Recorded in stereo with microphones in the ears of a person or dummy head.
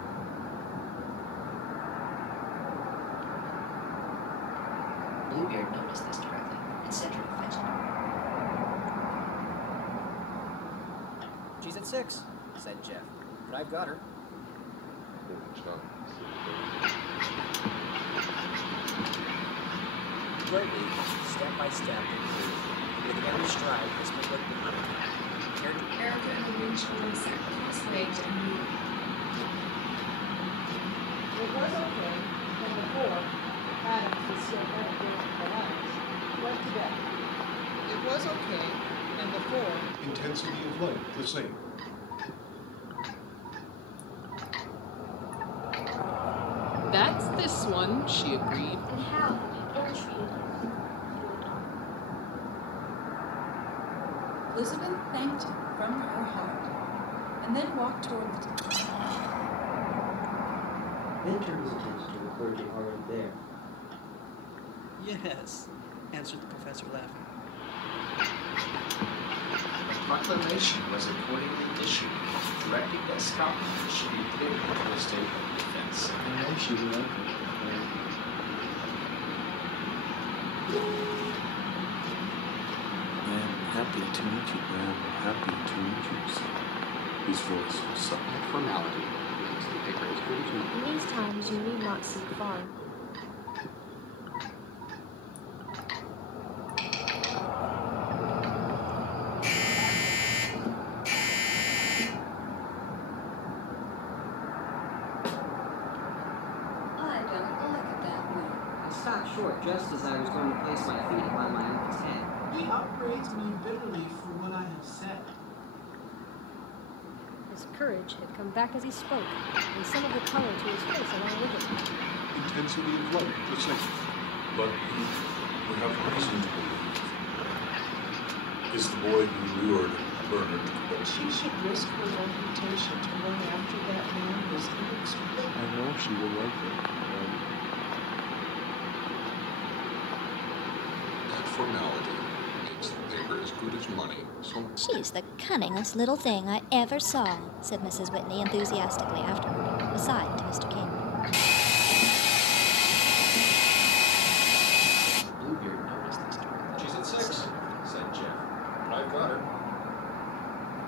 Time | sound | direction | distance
5.2 | a man speaking | 55° left (ahead or behind) | 9 m
11.6 | a man speaking | 15° right (ahead or behind) | 0.8 m
15.3 | a man speaking | 45° right (ahead or behind) | 1.2 m
20.5 | a man speaking | 80° left | 2.5 m
26.0 | a woman speaking | 70° left (ahead or behind) | 9.5 m
31.4 | a woman speaking | 15° left (ahead or behind) | 3 m
37.9 | a woman speaking | 25° left (ahead or behind) | 1.7 m
40.0 | a man speaking | 45° left (ahead or behind) | 6 m
46.9 | a woman speaking | 50° left (ahead or behind) | 1.0 m
48.9 | a woman speaking | 65° left (ahead or behind) | 5 m
54.5 | a woman speaking | 25° right (ahead or behind) | 3.5 m
58.6 | a squeak | 40° right (ahead or behind) | 1.8 m
61.2 | a man speaking | centre (ahead or behind) | 5.5 m
65.0 | a man speaking | 65° left (ahead or behind) | 1.2 m
69.9 | a man speaking | 50° left (ahead or behind) | 9.5 m
76.2 | a man speaking | 40° left (ahead or behind) | 8 m
80.7 | a piano | 55° left (ahead or behind) | 3 m
83.2 | a man speaking | 30° left (ahead or behind) | 2 m
84.7 | a man speaking | 50° left (ahead or behind) | 1.4 m
88.3 | a man speaking | 5° left (ahead or behind) | 1.1 m
90.7 | a woman speaking | 5° right (ahead or behind) | 1.1 m
96.8 | tapping | 30° left (ahead or behind) | 4 m
99.4 | an alarm | 60° left (ahead or behind) | 4.5 m
105.2 | a snare drum | 15° left (ahead or behind) | 1.4 m
107.0 | a woman speaking | 55° left (ahead or behind) | 9 m
108.8 | a man speaking | 80° left | 3 m
112.5 | a woman speaking | 25° right (ahead or behind) | 7.5 m
117.5 | a woman speaking | 60° left (ahead or behind) | 1.3 m
122.3 | a man speaking | 80° left | 2.5 m
124.5 | a man speaking | 20° left (ahead or behind) | 5 m
130.9 | a woman speaking | 25° right (ahead or behind) | 3 m
135.6 | a man speaking | 15° left (ahead or behind) | 0.6 m
141.3 | a man speaking | 30° left (ahead or behind) | 3.5 m
144.8 | a woman speaking | 35° left (ahead or behind) | 0.5 m
151.3 | a hair dryer | 40° left (ahead or behind) | 0.7 m
155.3 | a man speaking | 35° right (ahead or behind) | 3.5 m
156.8 | a man speaking | 60° left (ahead or behind) | 7.5 m